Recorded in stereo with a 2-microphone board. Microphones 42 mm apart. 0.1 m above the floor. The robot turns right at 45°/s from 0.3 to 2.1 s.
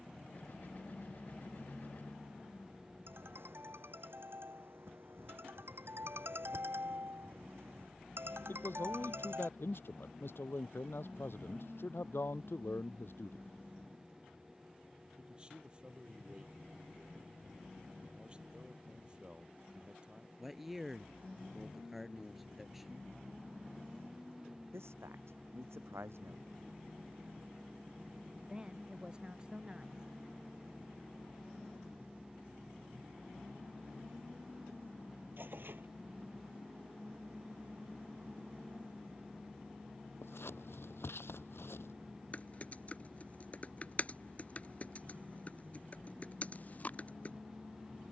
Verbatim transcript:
It was only to that instrument Mister Lincoln, as president, should have gone to learn his duty. He could see the feathery weight beneath it, and as the aeroplane fell, he had time. What year? Rolled the Cardinal's prediction. This fact need surprise no one. Then it was not so nice.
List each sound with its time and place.
3.1 s a ringtone: 65° right (ahead or behind)
8.5 s a man speaking: 60° left (ahead or behind)
15.2 s a man speaking: 25° right (ahead or behind)
20.4 s a man speaking: 5° right (ahead or behind)
24.7 s a man speaking: 75° right (ahead or behind)
28.4 s a woman speaking: 20° right (ahead or behind)
35.4 s tearing paper: 55° right (ahead or behind)
40.2 s scissors: 75° left (ahead or behind)
42.3 s typing on a keyboard: 35° left (ahead or behind)
46.5 s chewing: 40° left (ahead or behind)